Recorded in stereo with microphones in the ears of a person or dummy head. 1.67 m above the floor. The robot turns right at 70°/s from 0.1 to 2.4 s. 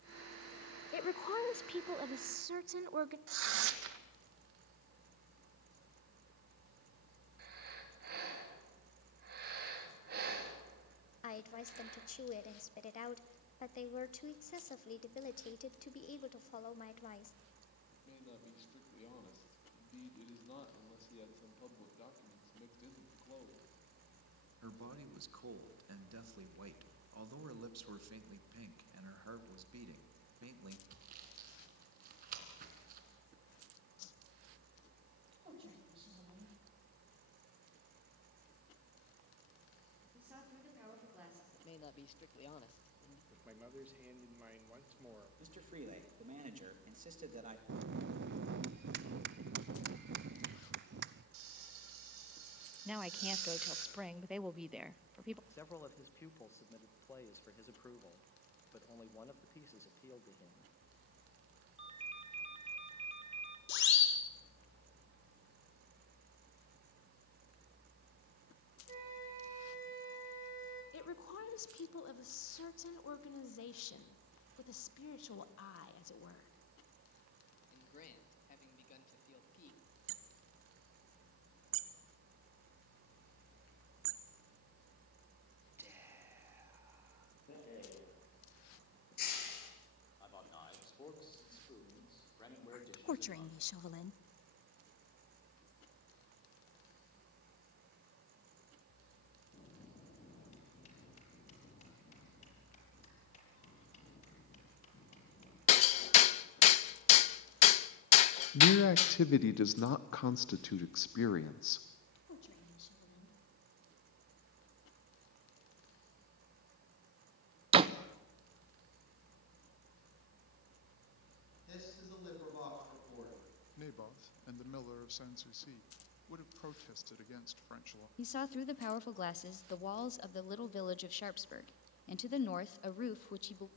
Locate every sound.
0.9 s a woman speaking: 130° left, 0.6 m; by 3.2 s 130° right, 0.6 m
3.3 s tearing paper: 70° right (ahead or behind), 1.8 m
7.4 s breathing: 55° right (ahead or behind), 4 m
11.2 s a woman speaking: 40° left (ahead or behind), 1.3 m
17.9 s a man speaking: 35° left (ahead or behind), 3.5 m
24.6 s a man speaking: 85° right, 2 m
30.9 s sawing: 50° right (ahead or behind), 3.5 m
34.0 s a whoosh: 70° left (ahead or behind), 1.3 m
35.3 s a woman speaking: 20° right (ahead or behind), 8.5 m
40.1 s a woman speaking: 5° right (ahead or behind), 6.5 m
41.5 s a man speaking: 35° left (ahead or behind), 1.1 m
43.3 s a man speaking: 10° right (ahead or behind), 2 m
45.4 s a man speaking: 35° right (ahead or behind), 2 m
47.7 s a bell: 55° right (ahead or behind), 0.6 m
51.3 s frying: 80° right, 5.5 m
52.9 s a woman speaking: 5° right (ahead or behind), 0.6 m
55.5 s a man speaking: 15° left (ahead or behind), 1.3 m
61.8 s a ringtone: 35° right (ahead or behind), 1.5 m
63.7 s a siren: 55° left (ahead or behind), 4 m
68.9 s a flute: 40° right (ahead or behind), 5.5 m
70.9 s a woman speaking: 70° left (ahead or behind), 1.8 m
77.7 s a man speaking: 45° left (ahead or behind), 3 m
80.1 s hammering: 65° right (ahead or behind), 0.8 m
85.8 s whispering: 10° right (ahead or behind), 4 m
87.5 s a rattle: 50° left (ahead or behind), 6.5 m
90.2 s a man speaking: 20° left (ahead or behind), 4.5 m
92.6 s a woman speaking: 60° left (ahead or behind), 0.5 m
99.5 s a bell: 40° left (ahead or behind), 5.5 m
105.7 s hammering: 35° left (ahead or behind), 0.6 m
108.5 s a man speaking: 65° left (ahead or behind), 0.8 m
112.2 s a woman speaking: 65° left (ahead or behind), 4.5 m
117.7 s a door slam: 30° right (ahead or behind), 0.8 m
121.7 s a man speaking: 75° left (ahead or behind), 10 m
123.8 s a man speaking: 75° left (ahead or behind), 1.0 m
128.2 s a woman speaking: 45° left (ahead or behind), 0.7 m